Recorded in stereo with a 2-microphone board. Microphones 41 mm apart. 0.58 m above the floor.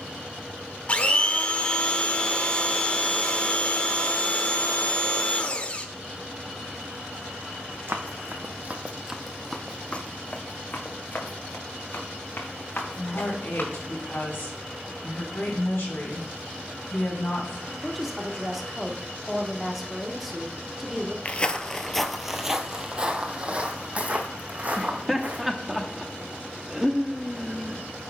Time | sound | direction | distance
0.9 | a blender | 30° left (ahead or behind) | 0.8 m
7.9 | running footsteps | 65° right (ahead or behind) | 1.4 m
13.0 | a woman speaking | 55° left (ahead or behind) | 4.5 m
17.7 | a woman speaking | 5° right (ahead or behind) | 1.3 m
21.2 | footsteps | 35° left (ahead or behind) | 0.7 m
24.8 | laughter | 10° right (ahead or behind) | 0.7 m